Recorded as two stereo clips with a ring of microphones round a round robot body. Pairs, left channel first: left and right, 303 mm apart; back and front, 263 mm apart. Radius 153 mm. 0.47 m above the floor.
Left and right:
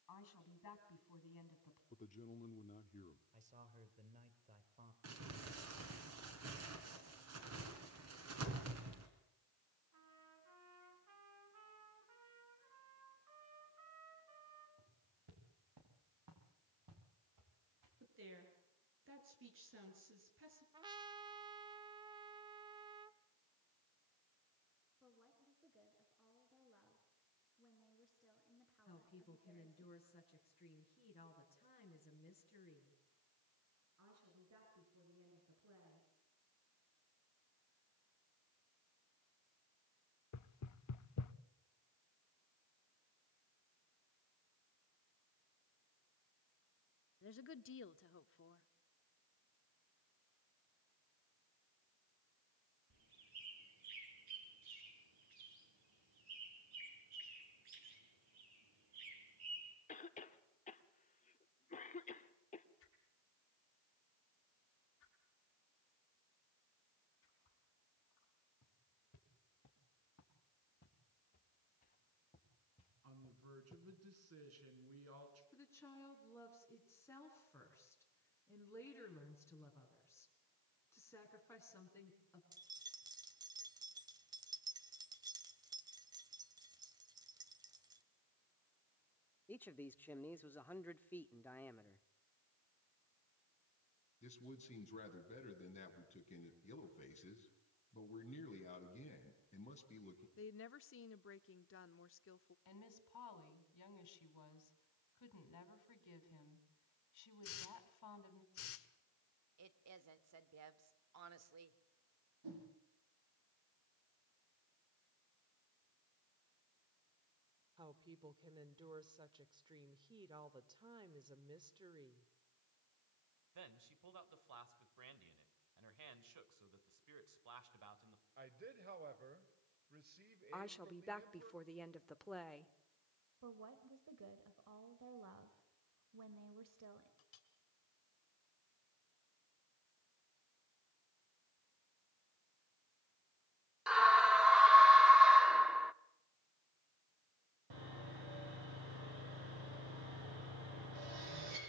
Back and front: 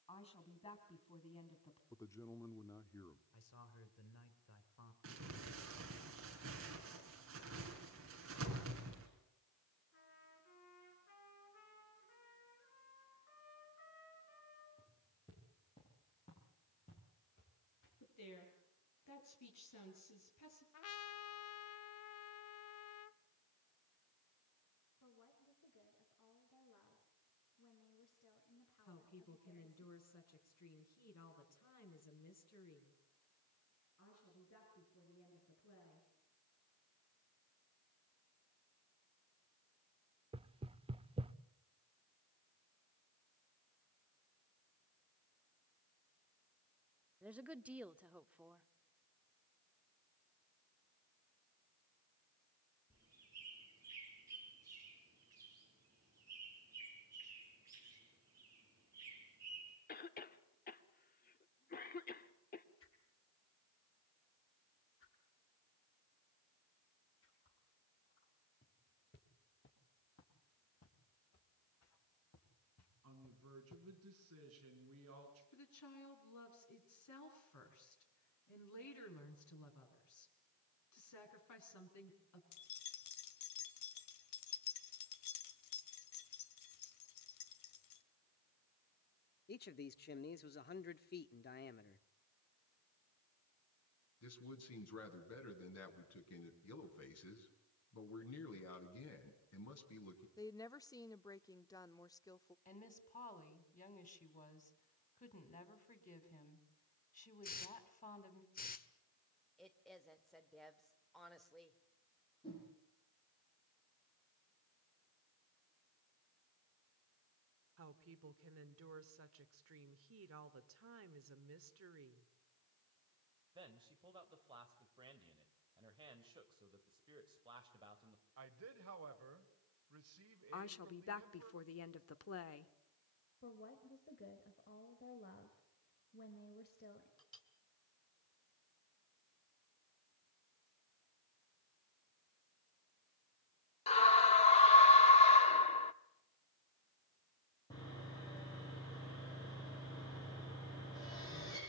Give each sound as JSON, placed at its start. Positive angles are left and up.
{"t": 0.1, "sound": "a woman speaking", "azimuth_deg": 115, "distance_m": 3.5}
{"t": 1.9, "sound": "a man speaking", "azimuth_deg": 115, "distance_m": 1.1}
{"t": 3.3, "sound": "a man speaking", "azimuth_deg": -155, "distance_m": 2.0}
{"t": 5.0, "sound": "crumpling", "azimuth_deg": -50, "distance_m": 4.0}
{"t": 9.9, "sound": "a trumpet", "azimuth_deg": -120, "distance_m": 7.0}
{"t": 14.8, "sound": "footsteps", "azimuth_deg": -100, "distance_m": 8.0}
{"t": 18.0, "sound": "a woman speaking", "azimuth_deg": -140, "distance_m": 7.5}
{"t": 20.7, "sound": "a trumpet", "azimuth_deg": -165, "distance_m": 0.8}
{"t": 25.0, "sound": "a woman speaking", "azimuth_deg": 180, "distance_m": 7.5}
{"t": 28.9, "sound": "a woman speaking", "azimuth_deg": 160, "distance_m": 6.5}
{"t": 34.0, "sound": "a woman speaking", "azimuth_deg": -130, "distance_m": 7.0}
{"t": 40.3, "sound": "knocking", "azimuth_deg": 70, "distance_m": 0.7}
{"t": 47.2, "sound": "a woman speaking", "azimuth_deg": 80, "distance_m": 1.0}
{"t": 52.9, "sound": "a bird", "azimuth_deg": -80, "distance_m": 7.0}
{"t": 59.9, "sound": "a cough", "azimuth_deg": 145, "distance_m": 1.5}
{"t": 62.8, "sound": "a whoosh", "azimuth_deg": 140, "distance_m": 5.5}
{"t": 68.6, "sound": "footsteps", "azimuth_deg": 125, "distance_m": 5.0}
{"t": 73.0, "sound": "a woman speaking", "azimuth_deg": -45, "distance_m": 5.0}
{"t": 75.5, "sound": "a woman speaking", "azimuth_deg": 170, "distance_m": 7.0}
{"t": 82.5, "sound": "keys jangling", "azimuth_deg": -165, "distance_m": 1.8}
{"t": 89.5, "sound": "a man speaking", "azimuth_deg": 170, "distance_m": 0.8}
{"t": 94.2, "sound": "a man speaking", "azimuth_deg": 160, "distance_m": 5.0}
{"t": 100.4, "sound": "a woman speaking", "azimuth_deg": 110, "distance_m": 0.9}
{"t": 102.7, "sound": "a woman speaking", "azimuth_deg": 120, "distance_m": 3.5}
{"t": 107.4, "sound": "a hiss", "azimuth_deg": 130, "distance_m": 1.4}
{"t": 109.6, "sound": "a woman speaking", "azimuth_deg": -90, "distance_m": 1.6}
{"t": 112.4, "sound": "a whoosh", "azimuth_deg": -105, "distance_m": 9.0}
{"t": 117.8, "sound": "a woman speaking", "azimuth_deg": -20, "distance_m": 1.4}
{"t": 123.5, "sound": "a man speaking", "azimuth_deg": -75, "distance_m": 2.5}
{"t": 128.4, "sound": "a man speaking", "azimuth_deg": -35, "distance_m": 2.5}
{"t": 130.5, "sound": "a woman speaking", "azimuth_deg": 180, "distance_m": 1.1}
{"t": 133.4, "sound": "a woman speaking", "azimuth_deg": -125, "distance_m": 1.8}
{"t": 137.2, "sound": "a clink", "azimuth_deg": 105, "distance_m": 2.5}
{"t": 143.9, "sound": "a scream", "azimuth_deg": -175, "distance_m": 0.8}
{"t": 147.7, "sound": "sawing", "azimuth_deg": -100, "distance_m": 9.5}